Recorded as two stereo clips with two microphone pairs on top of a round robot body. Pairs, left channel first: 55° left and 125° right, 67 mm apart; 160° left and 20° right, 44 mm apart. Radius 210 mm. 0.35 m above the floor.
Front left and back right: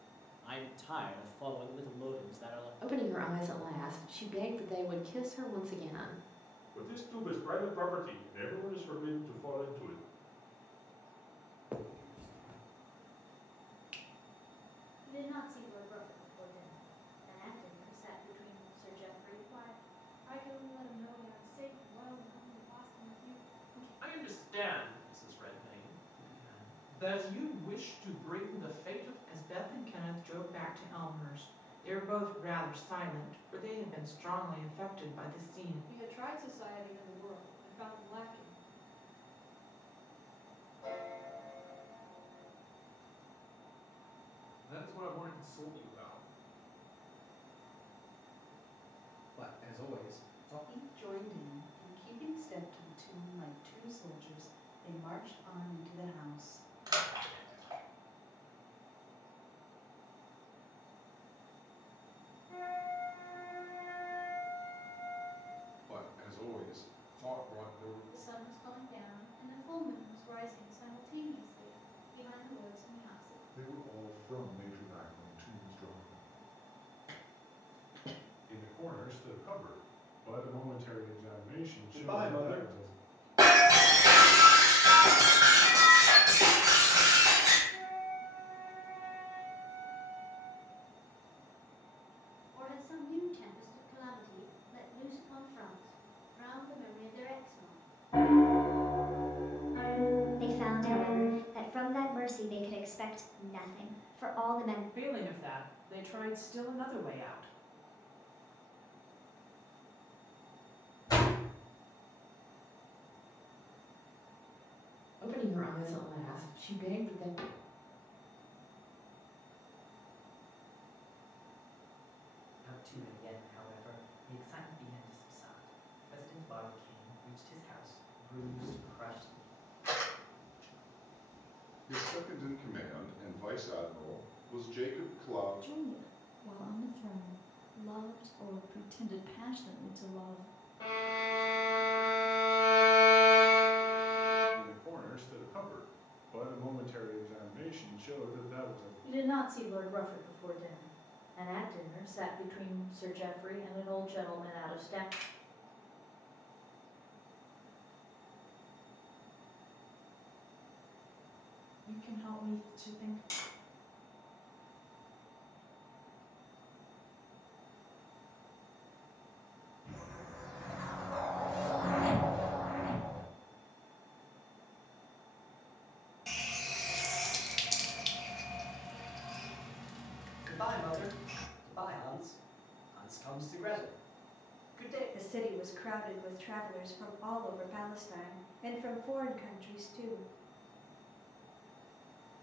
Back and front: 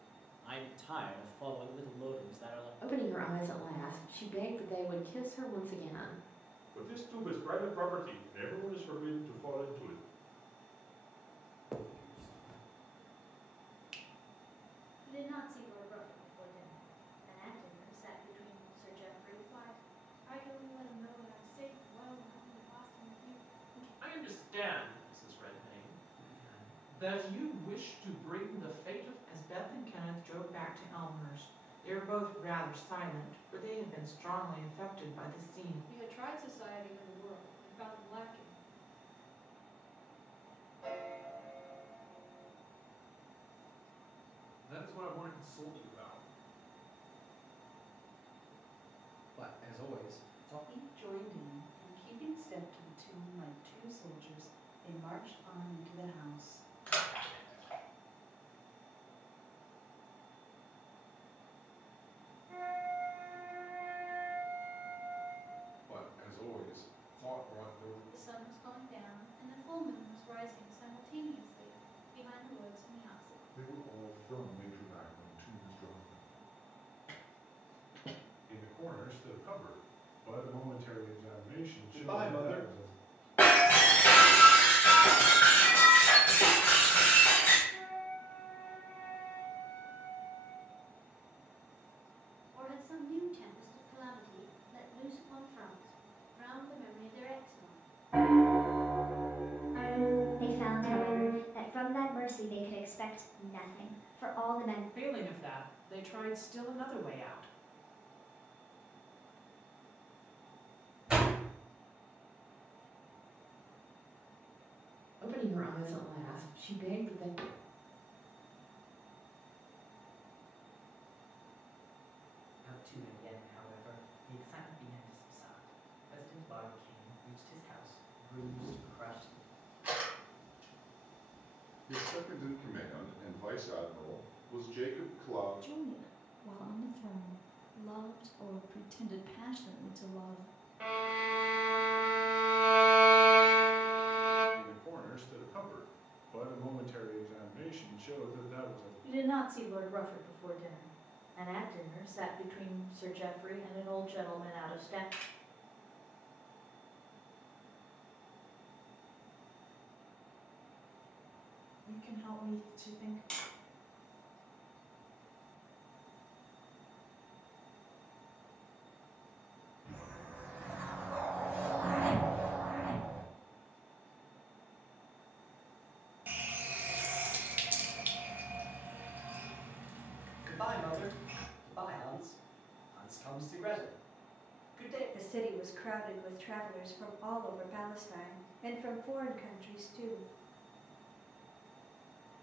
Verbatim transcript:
I'm tired of following little motives that are like. Opening her eyes at last, she begged that they would kiss her once again. But this tube is private property, and everyone is forbidden to fall into it. He did not see Lord Rufford before dinner. An acting room sat between Sir Geoffrey. Why, I can only let him know that I'm safe and well and coming to Boston with you. I understand, Missus Redmayne, he began, that you wish to bring the fate of... As Beth and Kenneth drove back to Elmhurst, they were both rather silent, for they had been strongly affected by the scene. We had tried society and the world, and found it lacking. That is what I want to consult you about. But, as always, He joined in, and keeping step to the tune like two soldiers, they marched on into the house. But, as always, thought brought no... The sun was going down, and the full moon was rising simultaneously behind the woods on the opposite. They were all firmly to back when the tune struck. In the corner stood a cupboard, but a momentary examination showed Goodbye, that Mother. That was as... Or had some new tempest of calamity let loose upon France drowned the memory of their exile? They found, however, that from that mercy they could expect nothing, for all the men... Failing of that, they tried still another way out. Opening her eyes at last, she begged that they... Out to in the end, however, the excitement began to subside. President Barbicane reached his house, bruised, crushed. His second-in-command and vice-admiral was Jacob Clau... Julia, while on the throne, loved or pretended passionately to love. In the corner stood a cupboard, but a momentary examination showed that that was as... He did not see Lord Rufford before dinner. An at dinner sat between Sir Geoffrey and an old gentleman out of step. You can help me to think. Goodbye, Mother. Goodbye, Hans. Hans comes to Gretel. Good day. The city was crowded with travelers from all over Palestine, and from foreign countries too.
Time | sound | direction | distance
0.4 | a man speaking | 60° right | 0.8 m
2.8 | a woman speaking | 170° left | 1.0 m
6.8 | a man speaking | 5° right | 1.5 m
11.7 | a finger snap | 90° right | 0.7 m
15.1 | a woman speaking | 85° left | 1.3 m
19.5 | a woman speaking | 140° right | 1.4 m
24.0 | a woman speaking | 5° right | 1.6 m
29.3 | a woman speaking | 115° left | 1.5 m
35.9 | a woman speaking | 120° right | 1.6 m
40.8 | a piano | 75° left | 0.9 m
44.6 | a man speaking | 80° left | 1.1 m
49.4 | a man speaking | 85° left | 1.1 m
50.7 | a woman speaking | 20° right | 1.8 m
56.9 | a splash | 140° right | 0.9 m
62.5 | a flute | 5° left | 0.6 m
65.9 | a man speaking | 160° left | 1.2 m
68.1 | a woman speaking | 65° left | 1.6 m
73.5 | a man speaking | 175° left | 1.3 m
77.1 | footsteps | 165° right | 0.6 m
78.5 | a man speaking | 30° right | 1.9 m
81.9 | a man speaking | 110° right | 1.0 m
83.4 | breaking glass | 155° right | 0.9 m
87.7 | a flute | 165° right | 0.9 m
92.5 | a woman speaking | 5° right | 1.5 m
98.1 | a piano | 50° left | 1.6 m
100.4 | a woman speaking | 140° left | 1.1 m
105.0 | a woman speaking | 100° right | 1.4 m
111.1 | a door slam | 50° left | 1.7 m
115.2 | a woman speaking | straight ahead | 1.4 m
117.4 | a cupboard door | 30° left | 0.8 m
122.6 | a man speaking | 50° right | 1.8 m
128.4 | a camera shutter | 15° left | 1.8 m
131.9 | a man speaking | 30° right | 1.8 m
135.6 | a woman speaking | 115° left | 0.8 m
140.8 | a violin | 45° left | 0.6 m
144.6 | a man speaking | 90° right | 1.0 m
149.0 | a woman speaking | 10° left | 1.4 m
155.1 | a camera shutter | 160° left | 1.6 m
161.8 | a woman speaking | 45° right | 1.4 m
163.3 | tapping | 90° left | 1.1 m
169.8 | a whoosh | 50° right | 1.8 m
176.3 | a running tap | 45° right | 0.6 m
180.5 | a man speaking | 50° left | 1.9 m
185.1 | a woman speaking | 70° right | 1.3 m